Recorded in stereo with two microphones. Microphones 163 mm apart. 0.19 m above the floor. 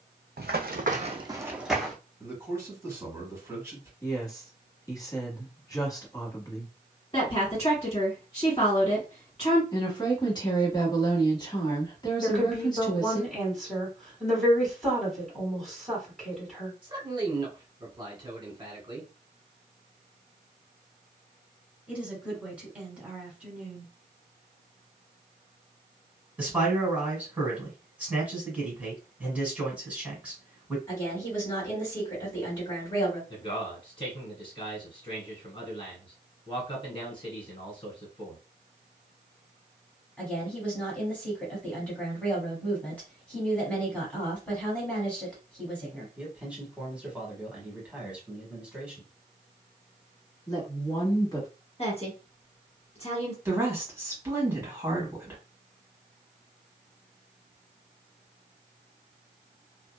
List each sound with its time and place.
0.4 s running footsteps: 80° right, 0.7 m; by 2.0 s 5° left (ahead or behind), 0.8 m
2.2 s a man speaking: 15° right (ahead or behind), 1.7 m
4.0 s a woman speaking: 20° left (ahead or behind), 1.1 m
7.1 s a woman speaking: 35° left (ahead or behind), 1.8 m
9.7 s a woman speaking: 25° left (ahead or behind), 1.1 m
12.2 s a woman speaking: centre (ahead or behind), 1.5 m
16.8 s a man speaking: 25° right (ahead or behind), 1.3 m
21.9 s a woman speaking: 10° right (ahead or behind), 1.3 m
26.4 s a man speaking: 10° right (ahead or behind), 1.5 m
30.9 s a woman speaking: 25° left (ahead or behind), 1.7 m
33.3 s a man speaking: 35° left (ahead or behind), 1.6 m
40.2 s a woman speaking: 10° left (ahead or behind), 1.5 m
46.2 s a man speaking: 5° right (ahead or behind), 1.1 m
50.5 s a woman speaking: 25° left (ahead or behind), 1.2 m
51.8 s a woman speaking: 40° left (ahead or behind), 1.3 m
53.5 s a woman speaking: 15° right (ahead or behind), 1.7 m